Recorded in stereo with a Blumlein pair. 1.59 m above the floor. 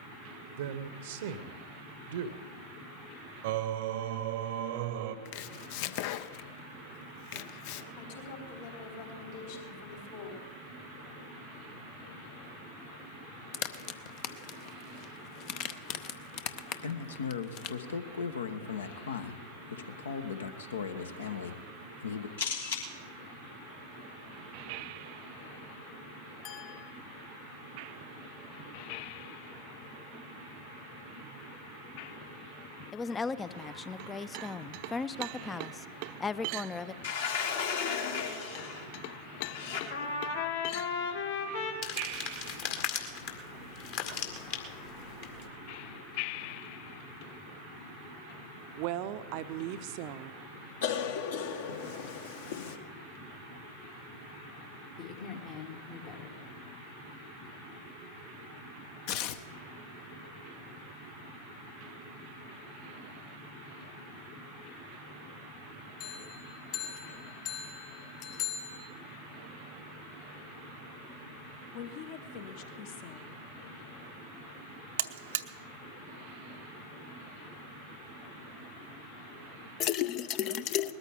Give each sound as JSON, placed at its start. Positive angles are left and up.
{"t": 0.6, "sound": "a man speaking", "azimuth_deg": -60, "distance_m": 0.9}
{"t": 3.4, "sound": "singing", "azimuth_deg": -55, "distance_m": 0.9}
{"t": 5.2, "sound": "chopping", "azimuth_deg": 45, "distance_m": 0.5}
{"t": 8.0, "sound": "a woman speaking", "azimuth_deg": 55, "distance_m": 4.5}
{"t": 13.5, "sound": "a crack", "azimuth_deg": 45, "distance_m": 0.7}
{"t": 16.8, "sound": "a man speaking", "azimuth_deg": 65, "distance_m": 1.1}
{"t": 22.4, "sound": "a camera shutter", "azimuth_deg": 70, "distance_m": 3.5}
{"t": 26.4, "sound": "a clink", "azimuth_deg": 45, "distance_m": 2.5}
{"t": 32.9, "sound": "a woman speaking", "azimuth_deg": 15, "distance_m": 0.5}
{"t": 37.0, "sound": "a sliding door", "azimuth_deg": 65, "distance_m": 3.0}
{"t": 39.9, "sound": "a trumpet", "azimuth_deg": 65, "distance_m": 2.5}
{"t": 41.8, "sound": "crumpling", "azimuth_deg": 50, "distance_m": 1.9}
{"t": 48.8, "sound": "a woman speaking", "azimuth_deg": -45, "distance_m": 0.6}
{"t": 50.8, "sound": "a cough", "azimuth_deg": 55, "distance_m": 1.5}
{"t": 55.0, "sound": "a woman speaking", "azimuth_deg": 45, "distance_m": 1.6}
{"t": 59.1, "sound": "tearing paper", "azimuth_deg": 45, "distance_m": 0.8}
{"t": 66.0, "sound": "a bell", "azimuth_deg": 45, "distance_m": 3.0}
{"t": 71.7, "sound": "a woman speaking", "azimuth_deg": 45, "distance_m": 1.1}
{"t": 75.0, "sound": "a buzzer", "azimuth_deg": -60, "distance_m": 0.7}
{"t": 79.8, "sound": "a splash", "azimuth_deg": 40, "distance_m": 0.6}